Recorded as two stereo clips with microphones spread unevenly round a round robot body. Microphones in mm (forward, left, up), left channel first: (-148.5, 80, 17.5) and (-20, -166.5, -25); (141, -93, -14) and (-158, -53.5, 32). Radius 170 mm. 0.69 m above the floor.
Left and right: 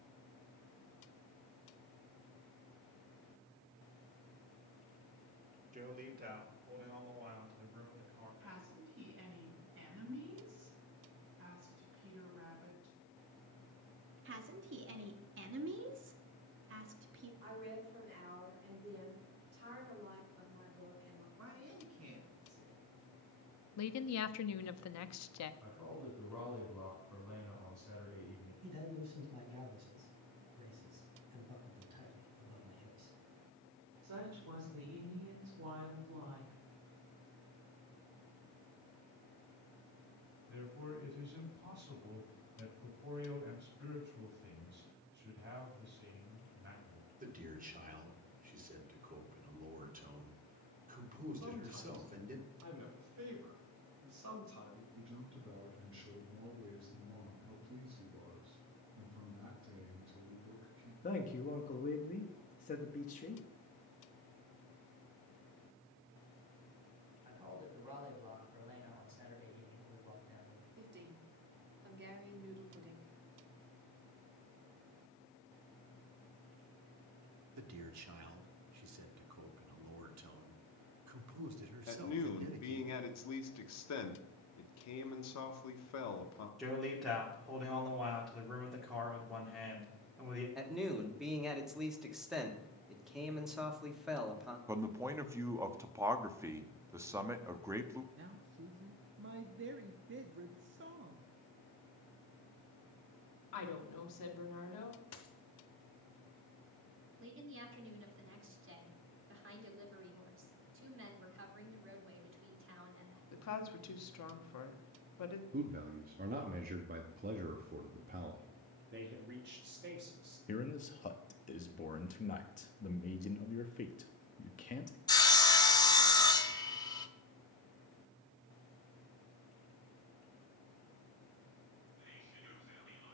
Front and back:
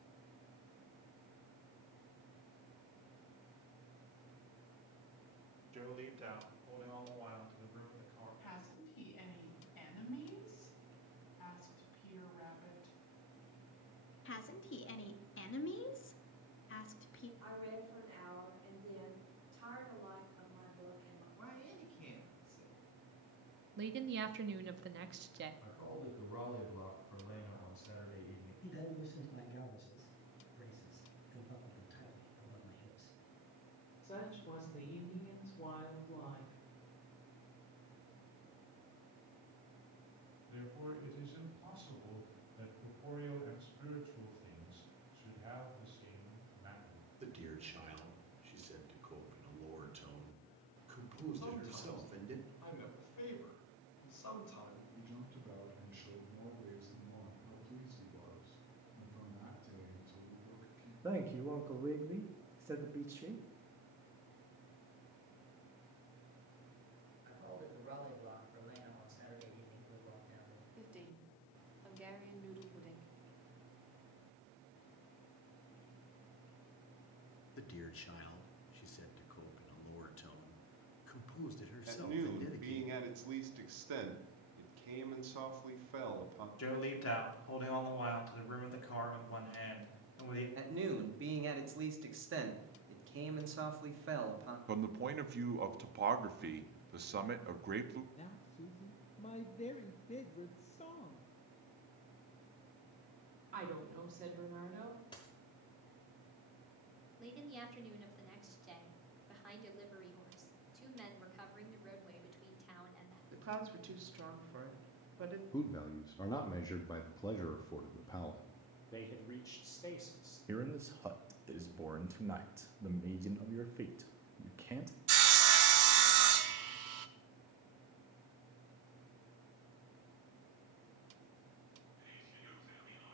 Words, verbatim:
Joe leaped out, holding all the while to the room of the car. Hasn't he any enemies? Asked Peter Rabbit. Hasn't he any enemies? Asked Peter. I read for an hour and then, tired alike of my book and my Miami camp. Late in the afternoon of the next day. I called at the Raleigh block for Lena on Saturday evening. He doesn't listen to my gallows, races, and buckled them tightly above my hips. Such was the Indian's wild life. Therefore, it is impossible that corporeal and spiritual things should have the same matter. The dear child, she said to Cope in a lower tone, composed it herself, and did. I met with favor. And sometimes we jumped about and showed more ways than one how pleased he was. And from that day until the book came. Thank you, Uncle Wiggily, said the beech tree. I called at the Raleigh block for Lena on Saturday evening. We walked down there. fifteen. Hungarian noodle pudding. The dear child, she said to Cope in a lower tone, composed it herself. At noon, being at its least extent, it came and softly fell upon. Joe leaped out, holding all the while to the rim of the car with one hand. And with the at noon, being at its least extent, it came and softly fell upon. From the point of view of topography, the summit of Great Blue. Now, Susan, my very favorite song. I don't know, said Bernardo. Late in the afternoon of the next day, behind a livery horse, two men were covering the roadway between town and the... The clouds were too strong for it, but it... Food values are not measured by the pleasure afforded the palate. They had reached stasis. Here in this hut is born tonight, the maiden of your fate. You can't...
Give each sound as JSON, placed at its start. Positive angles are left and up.
{"t": 5.7, "sound": "a man speaking", "azimuth_deg": -115, "distance_m": 1.8}
{"t": 8.4, "sound": "a woman speaking", "azimuth_deg": -5, "distance_m": 4.0}
{"t": 14.2, "sound": "a woman speaking", "azimuth_deg": -35, "distance_m": 0.9}
{"t": 17.4, "sound": "a woman speaking", "azimuth_deg": -115, "distance_m": 6.0}
{"t": 21.4, "sound": "a man speaking", "azimuth_deg": -95, "distance_m": 5.5}
{"t": 23.8, "sound": "a woman speaking", "azimuth_deg": 115, "distance_m": 0.6}
{"t": 25.6, "sound": "a man speaking", "azimuth_deg": 25, "distance_m": 3.0}
{"t": 28.6, "sound": "a man speaking", "azimuth_deg": -65, "distance_m": 5.0}
{"t": 34.0, "sound": "a woman speaking", "azimuth_deg": -75, "distance_m": 2.0}
{"t": 40.5, "sound": "a man speaking", "azimuth_deg": -110, "distance_m": 5.0}
{"t": 47.2, "sound": "a man speaking", "azimuth_deg": -115, "distance_m": 2.5}
{"t": 51.4, "sound": "a man speaking", "azimuth_deg": -20, "distance_m": 2.5}
{"t": 54.9, "sound": "a man speaking", "azimuth_deg": -105, "distance_m": 5.5}
{"t": 61.0, "sound": "a man speaking", "azimuth_deg": 80, "distance_m": 0.9}
{"t": 67.2, "sound": "a man speaking", "azimuth_deg": -130, "distance_m": 4.5}
{"t": 70.8, "sound": "a woman speaking", "azimuth_deg": -95, "distance_m": 1.7}
{"t": 77.6, "sound": "a man speaking", "azimuth_deg": -45, "distance_m": 1.1}
{"t": 81.9, "sound": "a man speaking", "azimuth_deg": 145, "distance_m": 1.1}
{"t": 86.6, "sound": "a man speaking", "azimuth_deg": 25, "distance_m": 1.7}
{"t": 90.5, "sound": "a man speaking", "azimuth_deg": -140, "distance_m": 1.6}
{"t": 94.7, "sound": "a man speaking", "azimuth_deg": -130, "distance_m": 0.9}
{"t": 98.1, "sound": "a man speaking", "azimuth_deg": -60, "distance_m": 0.6}
{"t": 103.5, "sound": "a woman speaking", "azimuth_deg": 105, "distance_m": 1.9}
{"t": 105.1, "sound": "a dropped coin", "azimuth_deg": 70, "distance_m": 0.9}
{"t": 107.2, "sound": "a woman speaking", "azimuth_deg": -95, "distance_m": 2.5}
{"t": 113.3, "sound": "a woman speaking", "azimuth_deg": 120, "distance_m": 1.2}
{"t": 115.5, "sound": "a man speaking", "azimuth_deg": -65, "distance_m": 0.7}
{"t": 118.9, "sound": "a man speaking", "azimuth_deg": -75, "distance_m": 1.2}
{"t": 120.5, "sound": "a man speaking", "azimuth_deg": 80, "distance_m": 0.6}
{"t": 125.1, "sound": "sawing", "azimuth_deg": -160, "distance_m": 0.8}
{"t": 132.0, "sound": "whispering", "azimuth_deg": -110, "distance_m": 5.0}